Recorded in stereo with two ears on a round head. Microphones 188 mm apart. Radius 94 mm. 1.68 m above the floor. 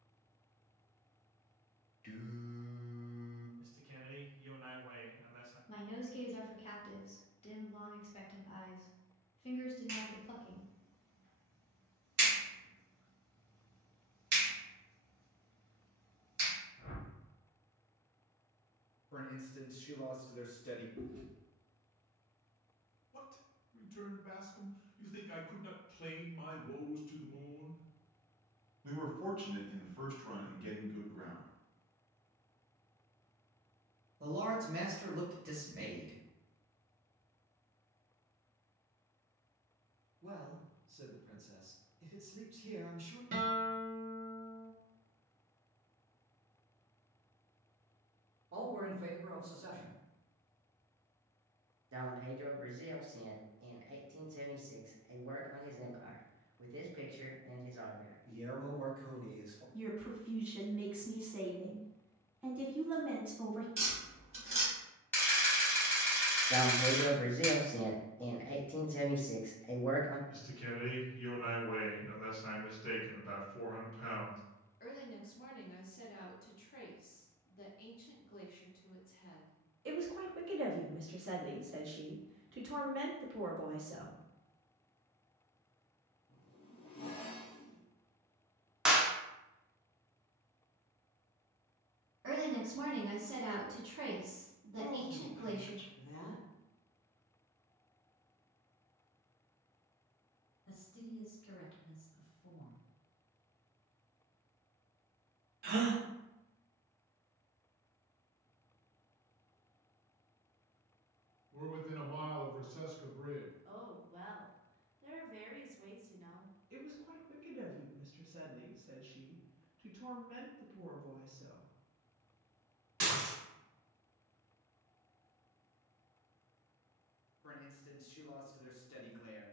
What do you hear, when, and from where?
2.0 s singing: 40° left (ahead or behind), 0.5 m
3.6 s a man speaking: 85° right, 1.3 m
5.7 s a woman speaking: 30° left (ahead or behind), 0.8 m
9.9 s a clap: 50° right (ahead or behind), 1.2 m
16.8 s a whoosh: 40° left (ahead or behind), 0.7 m
19.1 s a man speaking: 50° left (ahead or behind), 0.8 m
21.0 s chewing: 35° right (ahead or behind), 1.3 m
23.1 s a man speaking: 45° left (ahead or behind), 0.8 m
28.8 s a man speaking: 25° right (ahead or behind), 0.9 m
34.2 s a man speaking: 45° right (ahead or behind), 1.3 m
40.2 s a man speaking: 35° right (ahead or behind), 1.2 m
43.3 s a guitar: 40° right (ahead or behind), 0.6 m
48.5 s a man speaking: 55° right (ahead or behind), 1.1 m
51.9 s a man speaking: 75° right (ahead or behind), 1.0 m
58.2 s a man speaking: 45° right (ahead or behind), 1.3 m
59.7 s a woman speaking: 5° right (ahead or behind), 0.9 m
63.8 s tapping: 30° right (ahead or behind), 1.3 m
65.1 s a camera shutter: 10° left (ahead or behind), 0.9 m
66.5 s a man speaking: 10° left (ahead or behind), 0.6 m
70.3 s a man speaking: 25° left (ahead or behind), 1.1 m
74.8 s a woman speaking: 45° left (ahead or behind), 0.7 m
79.8 s a woman speaking: 60° right (ahead or behind), 1.0 m
86.3 s a zipper: 25° left (ahead or behind), 0.6 m
88.8 s a clap: 5° right (ahead or behind), 0.5 m
92.2 s a woman speaking: 65° right (ahead or behind), 1.0 m
94.8 s a woman speaking: 60° left (ahead or behind), 0.8 m
100.7 s a woman speaking: 60° left (ahead or behind), 0.9 m
105.6 s a gasp: 45° right (ahead or behind), 0.6 m
111.5 s a man speaking: 55° right (ahead or behind), 0.8 m
113.7 s a woman speaking: 35° right (ahead or behind), 0.7 m
116.7 s a woman speaking: 35° right (ahead or behind), 1.4 m
123.0 s dishes clattering: 60° right (ahead or behind), 1.5 m
127.4 s a man speaking: 70° left (ahead or behind), 0.7 m